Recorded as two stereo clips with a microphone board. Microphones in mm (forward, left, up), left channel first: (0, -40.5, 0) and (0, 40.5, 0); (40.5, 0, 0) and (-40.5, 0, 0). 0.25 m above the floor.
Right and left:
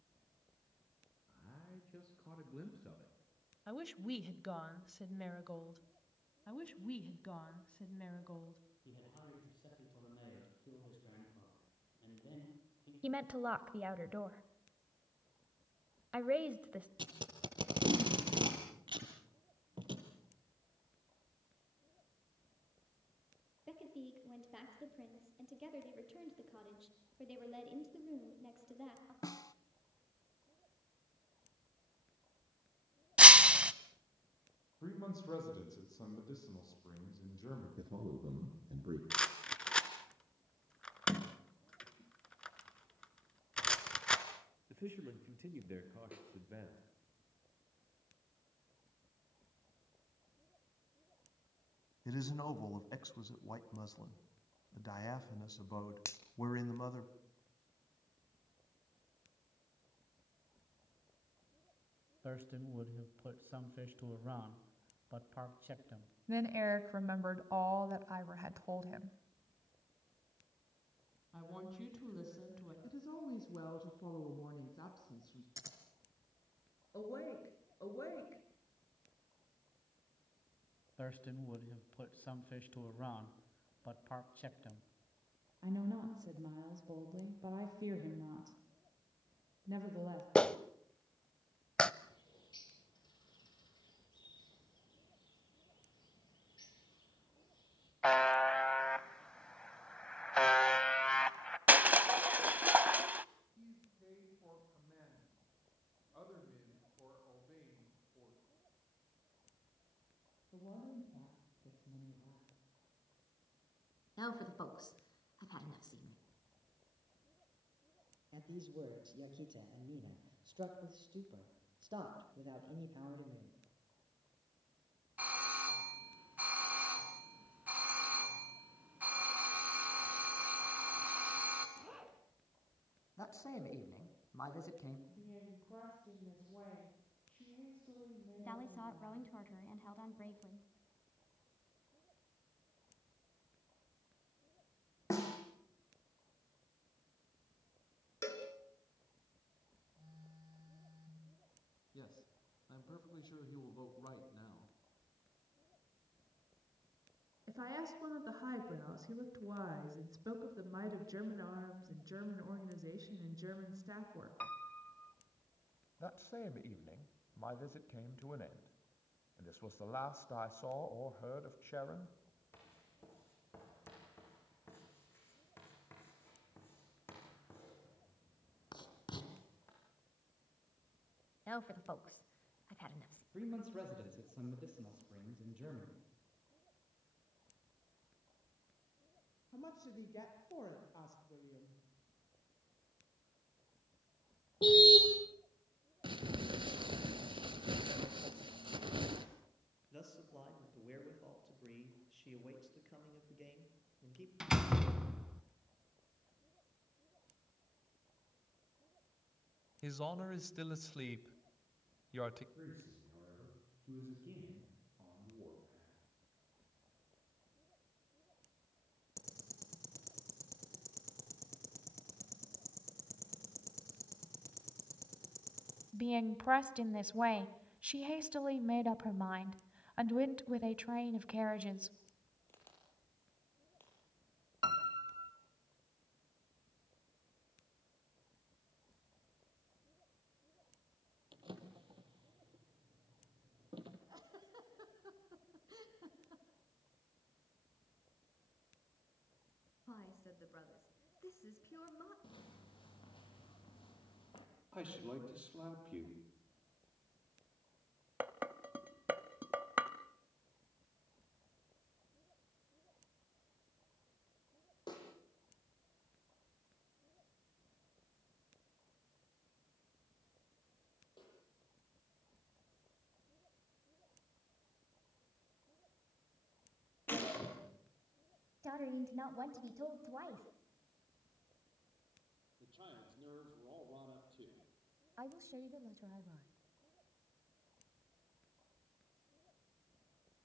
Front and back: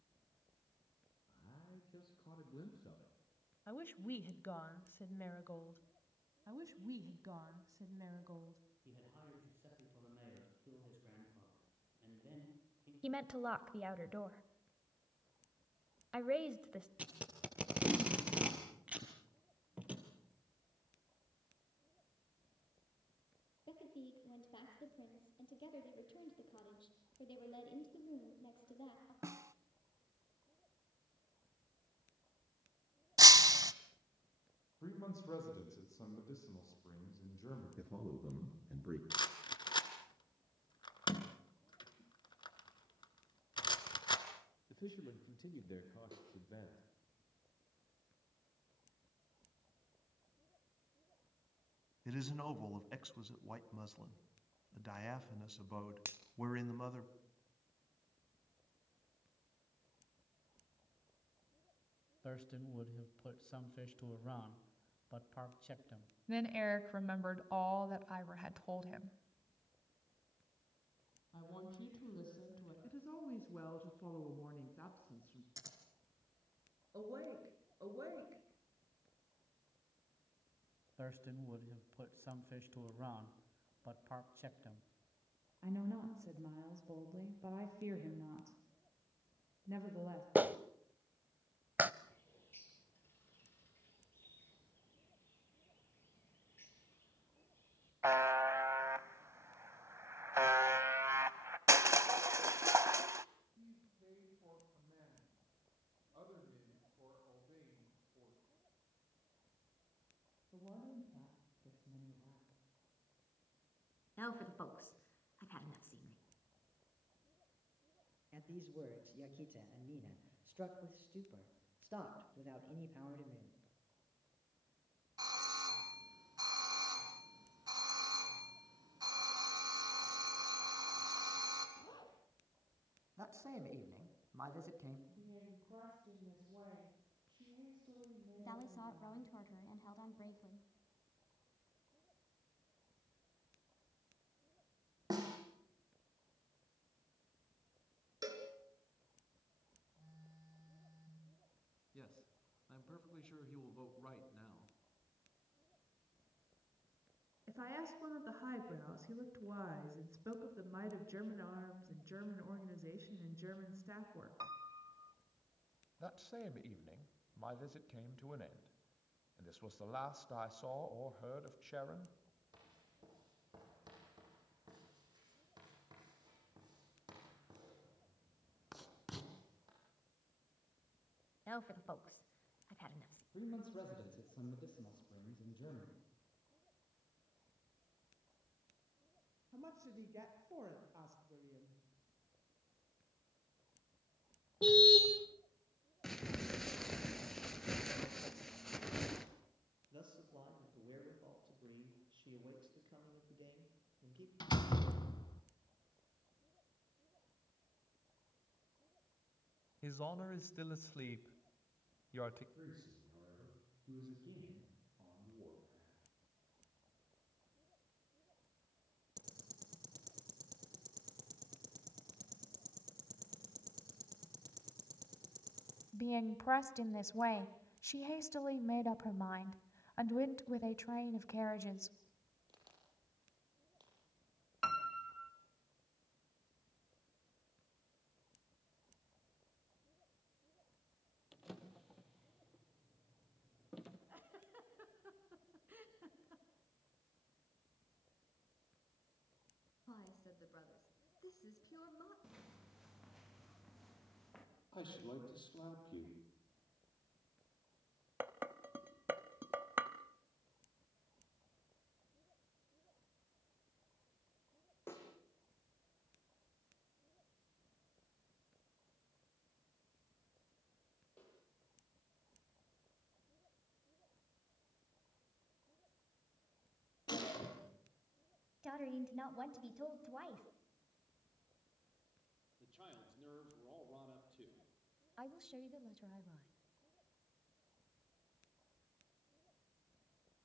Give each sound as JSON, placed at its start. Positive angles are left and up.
{"t": 1.3, "sound": "a man speaking", "azimuth_deg": -15, "distance_m": 4.0}
{"t": 3.7, "sound": "a woman speaking", "azimuth_deg": 5, "distance_m": 1.2}
{"t": 6.5, "sound": "a woman speaking", "azimuth_deg": -160, "distance_m": 1.3}
{"t": 8.8, "sound": "a man speaking", "azimuth_deg": -115, "distance_m": 8.5}
{"t": 13.0, "sound": "a woman speaking", "azimuth_deg": 130, "distance_m": 1.0}
{"t": 17.0, "sound": "tape being pulled", "azimuth_deg": 105, "distance_m": 3.0}
{"t": 23.7, "sound": "a woman speaking", "azimuth_deg": 5, "distance_m": 6.5}
{"t": 29.2, "sound": "a snare drum", "azimuth_deg": -130, "distance_m": 0.6}
{"t": 33.2, "sound": "breaking glass", "azimuth_deg": 165, "distance_m": 1.0}
{"t": 34.8, "sound": "a man speaking", "azimuth_deg": -45, "distance_m": 7.0}
{"t": 37.8, "sound": "a man speaking", "azimuth_deg": 105, "distance_m": 3.5}
{"t": 39.1, "sound": "a rattle", "azimuth_deg": -10, "distance_m": 1.7}
{"t": 44.7, "sound": "a man speaking", "azimuth_deg": 30, "distance_m": 4.0}
{"t": 46.1, "sound": "a snare drum", "azimuth_deg": 165, "distance_m": 5.5}
{"t": 52.0, "sound": "a man speaking", "azimuth_deg": -95, "distance_m": 1.6}
{"t": 56.0, "sound": "a finger snap", "azimuth_deg": -130, "distance_m": 1.1}
{"t": 62.2, "sound": "a man speaking", "azimuth_deg": 70, "distance_m": 1.4}
{"t": 66.3, "sound": "a woman speaking", "azimuth_deg": 105, "distance_m": 1.3}
{"t": 71.3, "sound": "a woman speaking", "azimuth_deg": 5, "distance_m": 9.0}
{"t": 72.8, "sound": "a woman speaking", "azimuth_deg": -65, "distance_m": 2.5}
{"t": 75.6, "sound": "scissors", "azimuth_deg": 140, "distance_m": 3.5}
{"t": 76.9, "sound": "a woman speaking", "azimuth_deg": -140, "distance_m": 5.0}
{"t": 81.0, "sound": "a man speaking", "azimuth_deg": -150, "distance_m": 1.7}
{"t": 85.6, "sound": "a woman speaking", "azimuth_deg": 130, "distance_m": 4.5}
{"t": 90.3, "sound": "a clap", "azimuth_deg": -155, "distance_m": 0.7}
{"t": 92.1, "sound": "a bird", "azimuth_deg": -60, "distance_m": 4.5}
{"t": 98.0, "sound": "a buzzer", "azimuth_deg": -165, "distance_m": 1.0}
{"t": 101.7, "sound": "crushing", "azimuth_deg": 150, "distance_m": 0.6}
{"t": 103.6, "sound": "a man speaking", "azimuth_deg": 180, "distance_m": 9.0}
{"t": 110.5, "sound": "a woman speaking", "azimuth_deg": -95, "distance_m": 7.5}
{"t": 114.2, "sound": "a woman speaking", "azimuth_deg": -60, "distance_m": 3.5}
{"t": 118.3, "sound": "a man speaking", "azimuth_deg": 115, "distance_m": 5.0}
{"t": 125.2, "sound": "a doorbell", "azimuth_deg": 160, "distance_m": 3.5}
{"t": 131.8, "sound": "a zipper", "azimuth_deg": 10, "distance_m": 2.5}
{"t": 133.2, "sound": "a man speaking", "azimuth_deg": -135, "distance_m": 3.0}
{"t": 135.1, "sound": "a woman speaking", "azimuth_deg": -165, "distance_m": 8.0}
{"t": 138.4, "sound": "a woman speaking", "azimuth_deg": -25, "distance_m": 2.0}
{"t": 145.1, "sound": "a snare drum", "azimuth_deg": -140, "distance_m": 6.0}
{"t": 148.2, "sound": "a cowbell", "azimuth_deg": -145, "distance_m": 3.5}
{"t": 150.0, "sound": "a phone buzzing", "azimuth_deg": 130, "distance_m": 7.5}
{"t": 151.9, "sound": "a man speaking", "azimuth_deg": -75, "distance_m": 3.0}
{"t": 157.5, "sound": "a woman speaking", "azimuth_deg": 130, "distance_m": 3.5}
{"t": 164.4, "sound": "a piano", "azimuth_deg": -155, "distance_m": 0.8}
{"t": 166.0, "sound": "a man speaking", "azimuth_deg": -95, "distance_m": 1.4}
{"t": 172.5, "sound": "writing", "azimuth_deg": -150, "distance_m": 9.0}
{"t": 178.7, "sound": "writing", "azimuth_deg": -90, "distance_m": 3.0}
{"t": 181.5, "sound": "a woman speaking", "azimuth_deg": -40, "distance_m": 1.0}
{"t": 183.3, "sound": "a man speaking", "azimuth_deg": 15, "distance_m": 5.5}
{"t": 189.5, "sound": "a woman speaking", "azimuth_deg": -130, "distance_m": 5.0}
{"t": 194.6, "sound": "a car horn", "azimuth_deg": -80, "distance_m": 4.0}
{"t": 196.0, "sound": "crumpling", "azimuth_deg": 85, "distance_m": 1.7}
{"t": 199.9, "sound": "a man speaking", "azimuth_deg": 180, "distance_m": 6.5}
{"t": 204.4, "sound": "a door slam", "azimuth_deg": 10, "distance_m": 1.3}
{"t": 209.8, "sound": "a man speaking", "azimuth_deg": 0, "distance_m": 1.0}
{"t": 212.6, "sound": "a man speaking", "azimuth_deg": 150, "distance_m": 8.5}
{"t": 219.2, "sound": "ticking", "azimuth_deg": -145, "distance_m": 4.5}
{"t": 225.9, "sound": "a woman speaking", "azimuth_deg": 25, "distance_m": 1.1}
{"t": 232.5, "sound": "a crack", "azimuth_deg": -150, "distance_m": 7.0}
{"t": 234.6, "sound": "a piano", "azimuth_deg": 85, "distance_m": 1.5}
{"t": 241.3, "sound": "a drawer", "azimuth_deg": 95, "distance_m": 2.5}
{"t": 244.1, "sound": "a giggle", "azimuth_deg": 120, "distance_m": 2.0}
{"t": 249.9, "sound": "a woman speaking", "azimuth_deg": -35, "distance_m": 3.0}
{"t": 252.2, "sound": "footsteps", "azimuth_deg": -95, "distance_m": 5.5}
{"t": 254.7, "sound": "a man speaking", "azimuth_deg": 15, "distance_m": 7.0}
{"t": 258.2, "sound": "dishes clattering", "azimuth_deg": 140, "distance_m": 1.0}
{"t": 264.9, "sound": "a snare drum", "azimuth_deg": -60, "distance_m": 6.5}
{"t": 271.2, "sound": "a snare drum", "azimuth_deg": -70, "distance_m": 9.5}
{"t": 277.1, "sound": "a gunshot", "azimuth_deg": -25, "distance_m": 5.5}
{"t": 278.6, "sound": "a woman speaking", "azimuth_deg": 105, "distance_m": 1.6}
{"t": 282.6, "sound": "a man speaking", "azimuth_deg": 100, "distance_m": 6.0}
{"t": 285.2, "sound": "a woman speaking", "azimuth_deg": 105, "distance_m": 1.3}